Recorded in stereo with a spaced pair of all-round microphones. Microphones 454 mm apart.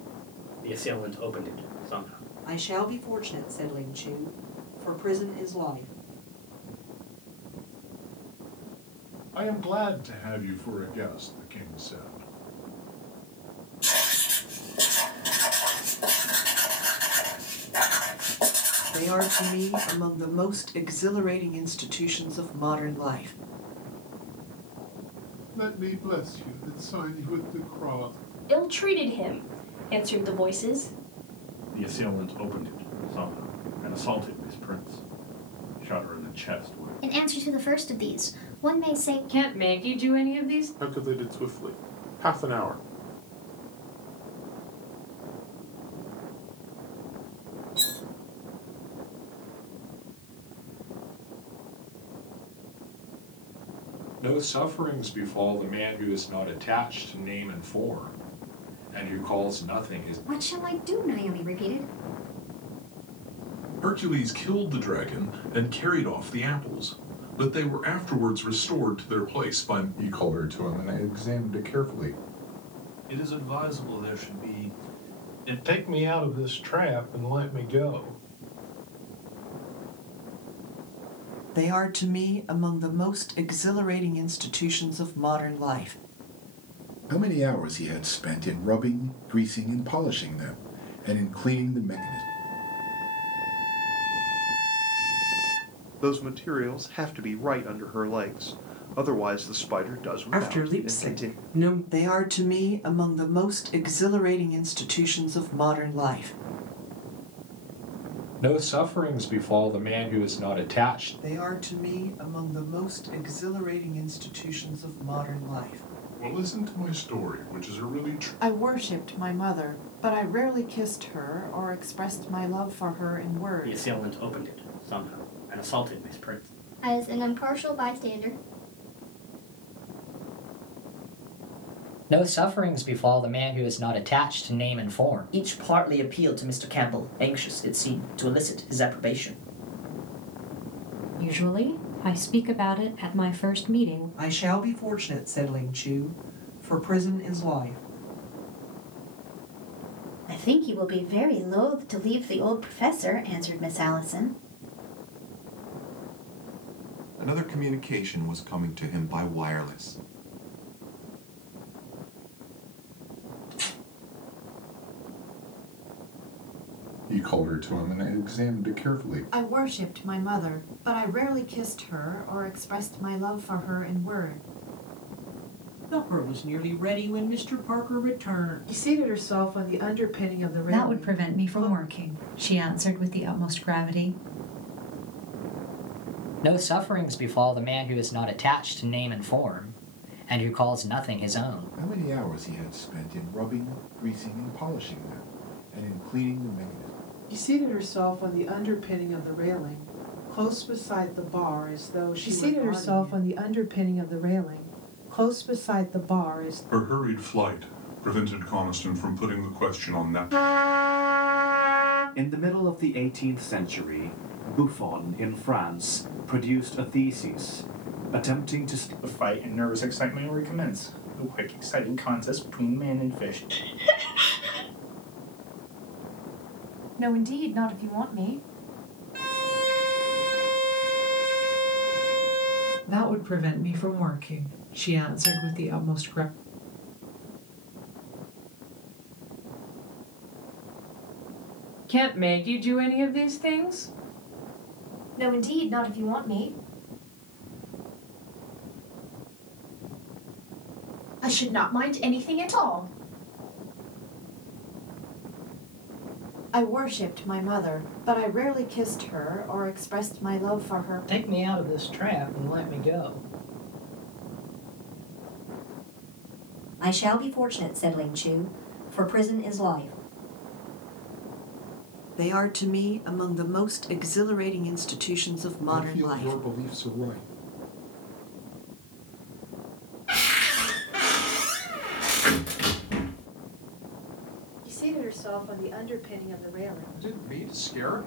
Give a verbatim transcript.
The assailant opened it, somehow. I shall be fortunate, said Ling Chu, for prison is life. I am glad to have you for a guest, the king said. They are to me among the most exhilarating institutions of modern life. Let me bless you and sign you with the cross. Ill-treated him, answered the voices. The assailant opened it, somehow, and assaulted Miss Prince. Shot her in the chest with... In answer to the first of these, one may say... Can't Maggie do any of these? Calculated swiftly. Half an hour. No sufferings befall the man who is not attached to name and form, and who calls nothing his... What shall I do? Naomi repeated. Hercules killed the dragon and carried off the apples, but they were afterwards restored to their place by... He called her to him, and I examined it carefully. It is advisable there should be... And take me out of this trap and let me go. They are to me among the most exhilarating institutions of modern life. How many hours he had spent in rubbing, greasing, and polishing them, and in cleaning the mechanism. Those materials have to be right under her legs. Otherwise the spider does without. After Leipzig, no, they are to me among the most exhilarating institutions of modern life. No sufferings befall the man who is not attached. They are to me among the most exhilarating institutions of modern life. Well, listen to my story, which is a really true... I worshipped my mother, but I rarely kissed her or expressed my love for her in words. The assailant opened it, somehow, and assaulted Miss Prince. As an impartial bystander. No sufferings befall the man who is not attached to name and form. Each partly appealed to Mister Campbell, anxious, it seemed, to elicit his approbation. Usually, I speak about it at my first meeting. I shall be fortunate, said Ling Chu, for prison is life. I think you will be very loath to leave the old professor, answered Miss Allison. Another communication was coming to him by wireless. He called her to him, and I examined it carefully. I worshipped my mother, but I rarely kissed her or expressed my love for her in word. Supper was nearly ready when Mister Parker returned. She seated herself on the underpinning of the railing. That would prevent me from working, she answered with the utmost gravity. No sufferings befall the man who is not attached to name and form, and who calls nothing his own. How many hours he had spent in rubbing, greasing, and polishing them, and in cleaning the mechanism. She seated herself on the underpinning of the railing, close beside the bar, as though she, she seated herself on the underpinning of the railing, close beside the bar, as her hurried flight prevented Coniston from putting the question on that. In the middle of the eighteenth century, Buffon in France produced a thesis attempting to st- the fight and nervous excitement will recommence. A quick, exciting contest between man and fish. No, indeed, not if you want me. That would prevent me from working, she answered with the utmost gravity. Can't Maggie do any of these things? No, indeed, not if you want me. I should not mind anything at all. I worshipped my mother, but I rarely kissed her or expressed my love for her. Take me out of this trap and let me go. I shall be fortunate, said Ling Chu, for prison is life. They are to me among the most exhilarating institutions of modern I feel life. Your beliefs are right. She seated herself on the underpinning of the railing. Didn't mean to scare her.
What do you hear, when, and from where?
0.6 s a man speaking: 15° left (ahead or behind), 1.4 m
2.5 s a woman speaking: 75° left (ahead or behind), 1.8 m
9.3 s a man speaking: 75° left (ahead or behind), 1.8 m
13.8 s writing: 55° left (ahead or behind), 1.0 m
18.9 s a woman speaking: 35° left (ahead or behind), 1.0 m
25.6 s a man speaking: 85° left, 1.6 m
28.5 s a woman speaking: 65° left (ahead or behind), 2.0 m
31.8 s a man speaking: 60° left (ahead or behind), 1.4 m
37.0 s a woman speaking: 50° left (ahead or behind), 1.0 m
39.3 s a woman speaking: 45° left (ahead or behind), 2 m
40.8 s a man speaking: 5° right (ahead or behind), 0.8 m
47.8 s cutlery clinking: 35° right (ahead or behind), 0.7 m
54.2 s a man speaking: 50° left (ahead or behind), 1.4 m
60.3 s a woman speaking: 45° left (ahead or behind), 1.2 m
63.8 s a man speaking: 80° left, 2.5 m
70.0 s a man speaking: 90° left, 2.5 m
73.1 s a man speaking: 55° left (ahead or behind), 2.0 m
75.7 s a man speaking: 85° left, 2.5 m
81.5 s a woman speaking: 65° left (ahead or behind), 0.7 m
87.1 s a man speaking: 30° left (ahead or behind), 0.8 m
92.0 s a trumpet: 35° left (ahead or behind), 0.8 m
96.0 s a man speaking: centre (ahead or behind), 0.6 m
100.3 s a woman speaking: 45° right (ahead or behind), 1.0 m
101.9 s a woman speaking: 80° left, 1.0 m
108.4 s a man speaking: 85° left, 1.1 m
111.2 s a woman speaking: 85° left, 2.5 m
116.2 s a man speaking: 30° left (ahead or behind), 1.4 m
118.4 s a woman speaking: 55° left (ahead or behind), 0.7 m
123.6 s a man speaking: 65° left (ahead or behind), 1.2 m
126.8 s a woman speaking: 65° left (ahead or behind), 1.2 m
132.1 s a man speaking: 85° left, 0.9 m
135.3 s a man speaking: 75° left (ahead or behind), 1.2 m
141.2 s a woman speaking: 50° left (ahead or behind), 0.8 m
144.2 s a woman speaking: 65° left (ahead or behind), 2 m
150.3 s a woman speaking: 70° left (ahead or behind), 1.8 m
157.2 s a man speaking: 45° right (ahead or behind), 0.9 m
163.5 s tearing paper: 50° left (ahead or behind), 1.6 m
167.1 s a man speaking: 65° right (ahead or behind), 0.8 m
169.3 s a woman speaking: 35° right (ahead or behind), 1.1 m
175.9 s a man speaking: 35° left (ahead or behind), 1.9 m
178.7 s a woman speaking: 35° left (ahead or behind), 1.5 m
180.7 s a woman speaking: 55° right (ahead or behind), 0.7 m
186.4 s a man speaking: 50° left (ahead or behind), 0.6 m
191.8 s a man speaking: centre (ahead or behind), 1.1 m
197.3 s a woman speaking: 80° left, 2.5 m
202.2 s a woman speaking: 60° right (ahead or behind), 0.6 m
206.7 s a man speaking: 60° left (ahead or behind), 1.7 m
210.3 s a trumpet: 30° left (ahead or behind), 0.8 m
212.2 s a man speaking: 35° left (ahead or behind), 2 m
219.0 s a man speaking: 45° left (ahead or behind), 1.6 m
223.5 s laughter: 65° left (ahead or behind), 2.0 m
227.0 s a woman speaking: 55° right (ahead or behind), 1.1 m
229.2 s a violin: 20° right (ahead or behind), 0.5 m
232.9 s a woman speaking: 35° left (ahead or behind), 1.6 m
235.2 s a clink: 35° right (ahead or behind), 0.7 m
241.9 s a woman speaking: 70° left (ahead or behind), 1.9 m
245.2 s a woman speaking: 85° left, 2.5 m
251.2 s a woman speaking: 80° left, 1.8 m
256.5 s a woman speaking: 65° left (ahead or behind), 1.9 m
261.1 s a man speaking: 65° left (ahead or behind), 2 m
266.8 s a woman speaking: 55° left (ahead or behind), 2.0 m
272.2 s a woman speaking: 35° left (ahead or behind), 0.6 m
275.7 s a man speaking: 60° left (ahead or behind), 1.1 m
280.1 s a cupboard door: 25° left (ahead or behind), 1.3 m
284.6 s a woman speaking: 80° left, 2 m
286.9 s a man speaking: 50° left (ahead or behind), 1.3 m